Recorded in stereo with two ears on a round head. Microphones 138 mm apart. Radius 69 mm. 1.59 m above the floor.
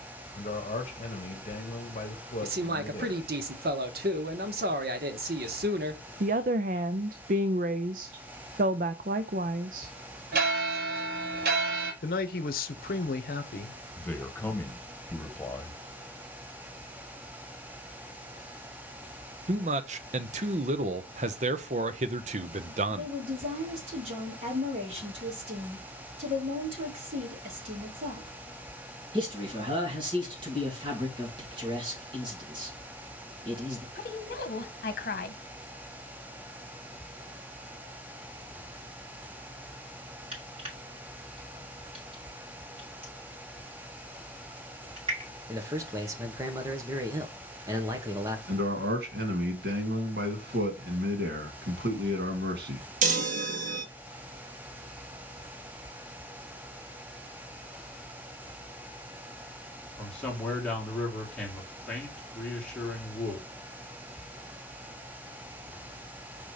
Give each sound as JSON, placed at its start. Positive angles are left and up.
{"t": 0.3, "sound": "a man speaking", "side_deg": 45, "distance_m": 1.4}
{"t": 2.4, "sound": "a man speaking", "side_deg": -65, "distance_m": 1.2}
{"t": 6.2, "sound": "a woman speaking", "side_deg": -55, "distance_m": 0.5}
{"t": 10.3, "sound": "a bell", "side_deg": -65, "distance_m": 4.0}
{"t": 12.0, "sound": "a man speaking", "side_deg": 60, "distance_m": 0.9}
{"t": 14.0, "sound": "a man speaking", "side_deg": 15, "distance_m": 1.2}
{"t": 19.5, "sound": "a man speaking", "side_deg": -45, "distance_m": 0.7}
{"t": 22.9, "sound": "a woman speaking", "side_deg": -40, "distance_m": 3.5}
{"t": 29.1, "sound": "a man speaking", "side_deg": -30, "distance_m": 2.5}
{"t": 34.0, "sound": "a woman speaking", "side_deg": 65, "distance_m": 1.0}
{"t": 40.3, "sound": "crushing", "side_deg": -35, "distance_m": 4.5}
{"t": 45.5, "sound": "a man speaking", "side_deg": -20, "distance_m": 1.3}
{"t": 48.5, "sound": "a man speaking", "side_deg": -75, "distance_m": 1.9}
{"t": 53.0, "sound": "a chime", "side_deg": -55, "distance_m": 1.2}
{"t": 60.0, "sound": "a man speaking", "side_deg": 5, "distance_m": 2.5}